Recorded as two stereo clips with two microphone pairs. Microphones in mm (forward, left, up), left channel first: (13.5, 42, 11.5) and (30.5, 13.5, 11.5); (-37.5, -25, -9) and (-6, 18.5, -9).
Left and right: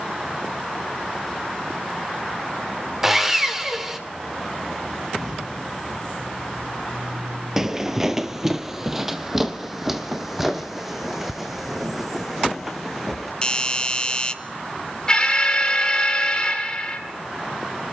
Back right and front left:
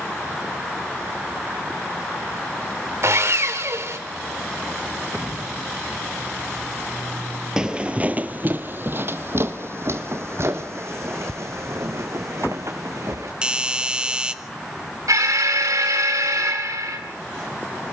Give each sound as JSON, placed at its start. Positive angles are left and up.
{"t": 3.0, "sound": "sawing", "azimuth_deg": 20, "distance_m": 2.5}
{"t": 5.1, "sound": "a thud", "azimuth_deg": -130, "distance_m": 6.5}
{"t": 7.6, "sound": "footsteps", "azimuth_deg": -5, "distance_m": 0.8}
{"t": 13.4, "sound": "a doorbell", "azimuth_deg": 105, "distance_m": 1.2}
{"t": 15.1, "sound": "an alarm", "azimuth_deg": 55, "distance_m": 4.5}